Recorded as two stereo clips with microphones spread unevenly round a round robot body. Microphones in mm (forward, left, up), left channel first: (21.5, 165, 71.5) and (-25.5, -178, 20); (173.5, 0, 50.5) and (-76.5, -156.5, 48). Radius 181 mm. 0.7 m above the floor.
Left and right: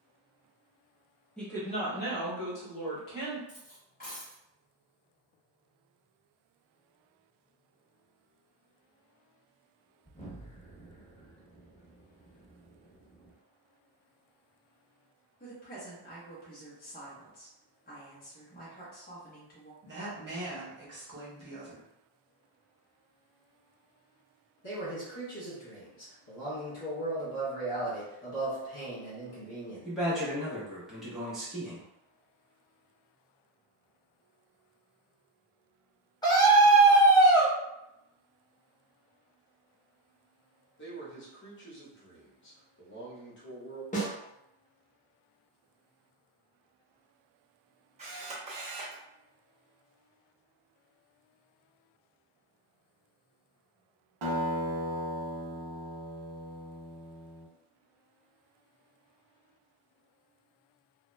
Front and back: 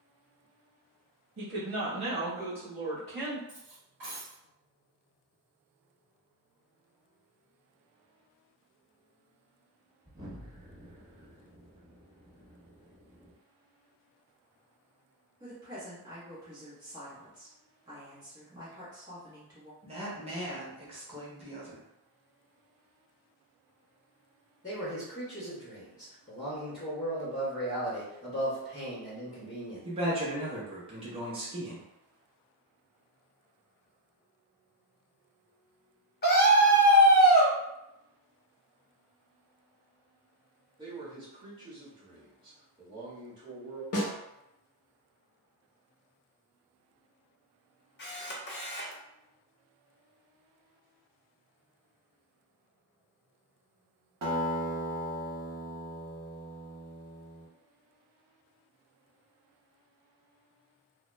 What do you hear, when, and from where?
1.4 s a woman speaking: 175° left, 0.8 m; by 3.4 s 115° left, 1.3 m
3.5 s cutlery clinking: 155° left, 1.0 m
10.1 s an explosion: 145° left, 0.6 m
15.4 s a woman speaking: 145° left, 0.8 m
19.8 s a woman speaking: 90° right, 1.2 m
24.6 s a man speaking: 105° left, 1.5 m
29.9 s a man speaking: 155° right, 0.6 m
36.2 s a scream: straight ahead, 1.1 m
40.8 s a man speaking: 140° left, 1.0 m
43.9 s a snare drum: 10° left, 0.7 m
48.0 s a camera shutter: 25° right, 0.6 m
54.2 s a guitar: 120° right, 0.7 m